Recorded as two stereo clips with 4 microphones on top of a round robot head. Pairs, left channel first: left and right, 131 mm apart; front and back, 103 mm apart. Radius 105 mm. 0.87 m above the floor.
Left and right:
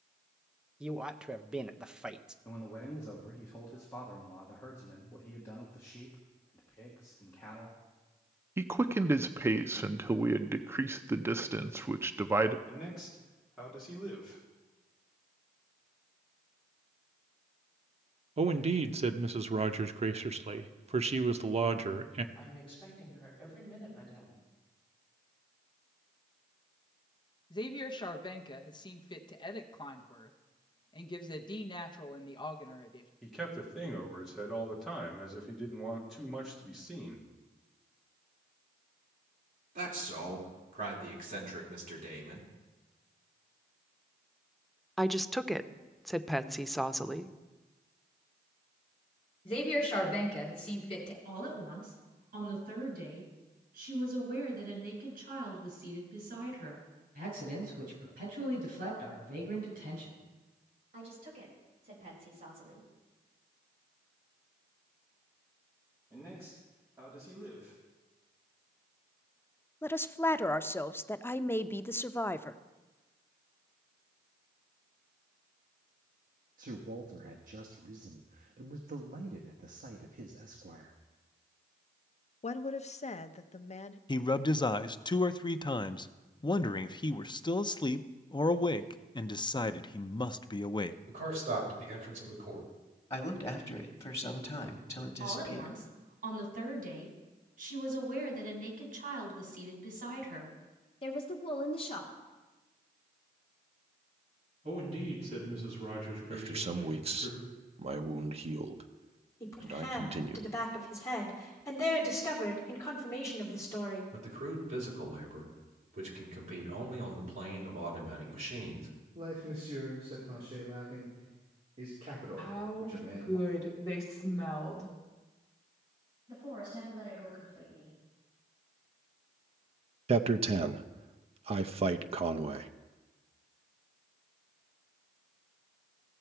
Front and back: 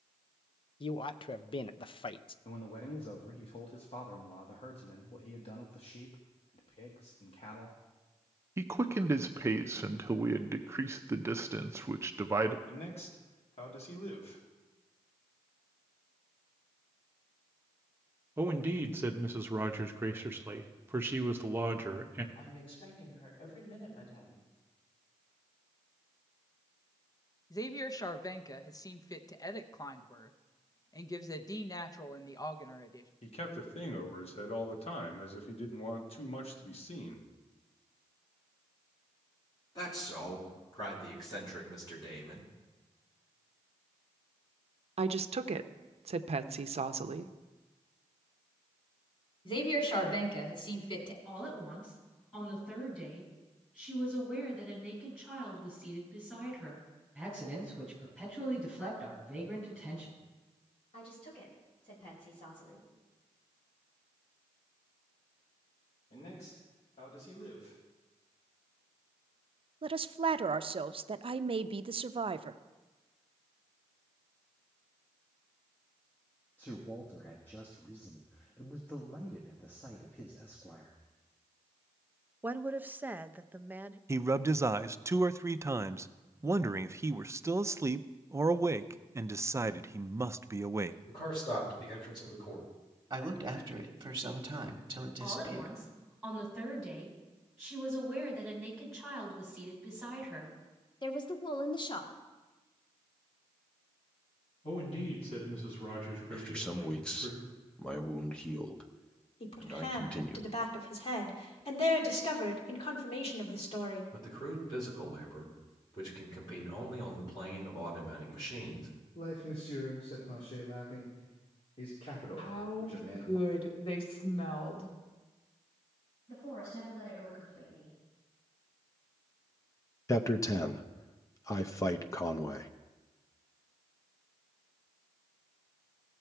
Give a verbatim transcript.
You ought to have been at the fight. He quickened his pace until we had decreased the distance which divided. "Oh, indeed," said Missus Rogers graciously, for she was the lodger, and I am expecting her every minute, madame. Xavier Scharwenka has seen fit to edit Klindworth and gives a D natural in the Augener edition. He kept a thing over his head all the time, as if he didn't want too much to be seen. "That's so," cried the eccentric Mister Damon. "I just took it," said Patsy saucily. Xavier Scharwenka had seen fit to all at once, on the third day, she was aware that a naked child was seated beside her. Accidents which perpetually deflect our vagrant attention. "I just took it," said Patsy saucily. "And next, how does he live?" "Let us flatter ourselves that I may be the survivor." Sir Walter had just risen, and was delighted at the sight of his esquire. One would have said that the man... He rubbed his eyes two or three times, wondering if he were still asleep or awake, and decided he must be awake. The car stopped at the entrance of the court. I looked after it for some time, till it disappeared. All at once, on the third day, she was aware that a naked child was seated beside her. "There was the wool in the shop." "Oh, indeed," said Missus Rogers graciously. "After some weeks, my wound healed." He put a hand to the back of his head, and there discovered, in confirmation of the story, "But the crude physical labor, which can compete only on the plane of automatic machines." "Life, monsieur," said Planchet, laughing, "is capital." How good they smelled! "The forest never let it go completely." Chapter ten. I Fight Conway.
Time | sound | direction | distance
0.8 | a man speaking | 5° right | 0.5 m
2.5 | a man speaking | 15° left | 1.3 m
8.6 | a man speaking | 145° right | 0.5 m
12.7 | a man speaking | straight ahead | 1.9 m
18.4 | a man speaking | 115° right | 0.8 m
22.4 | a woman speaking | straight ahead | 5.5 m
27.5 | a woman speaking | 45° left | 0.8 m
33.2 | a man speaking | straight ahead | 1.7 m
39.8 | a man speaking | 65° right | 2.5 m
45.0 | a woman speaking | straight behind | 0.6 m
49.5 | a woman speaking | 30° left | 2.5 m
51.2 | a woman speaking | 85° right | 6 m
57.1 | a man speaking | 85° right | 7 m
60.9 | a woman speaking | 45° right | 4 m
66.1 | a man speaking | 15° right | 4.5 m
69.8 | a woman speaking | 160° left | 0.6 m
76.6 | a man speaking | 75° right | 0.9 m
82.4 | a woman speaking | 110° left | 0.6 m
84.1 | a man speaking | 125° left | 0.5 m
91.1 | a man speaking | 55° right | 4 m
93.1 | a man speaking | 135° left | 1.3 m
95.2 | a woman speaking | 90° right | 3.5 m
101.0 | a woman speaking | 40° left | 1.3 m
104.6 | a man speaking | 45° right | 7 m
106.3 | a man speaking | 80° right | 0.9 m
109.4 | a woman speaking | 15° left | 2.5 m
114.1 | a man speaking | 60° right | 3.5 m
119.2 | a man speaking | 40° right | 2 m
122.4 | a woman speaking | 20° left | 3 m
126.3 | a woman speaking | 30° right | 5 m
130.1 | a man speaking | 55° right | 0.5 m